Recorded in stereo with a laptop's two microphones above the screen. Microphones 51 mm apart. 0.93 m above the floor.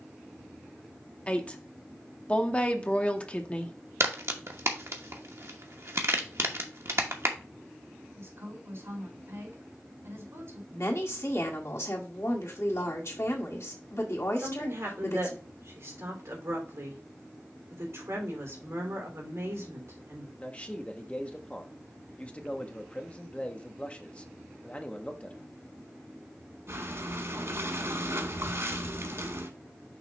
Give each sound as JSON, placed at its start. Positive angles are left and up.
{"t": 1.3, "sound": "a woman speaking", "side_deg": 25, "distance_m": 0.9}
{"t": 4.0, "sound": "a crack", "side_deg": -70, "distance_m": 1.1}
{"t": 8.1, "sound": "a woman speaking", "side_deg": -60, "distance_m": 4.5}
{"t": 10.7, "sound": "a woman speaking", "side_deg": 70, "distance_m": 1.9}
{"t": 14.4, "sound": "a woman speaking", "side_deg": -70, "distance_m": 3.5}
{"t": 20.4, "sound": "a man speaking", "side_deg": 25, "distance_m": 0.8}
{"t": 26.7, "sound": "breathing", "side_deg": -65, "distance_m": 1.3}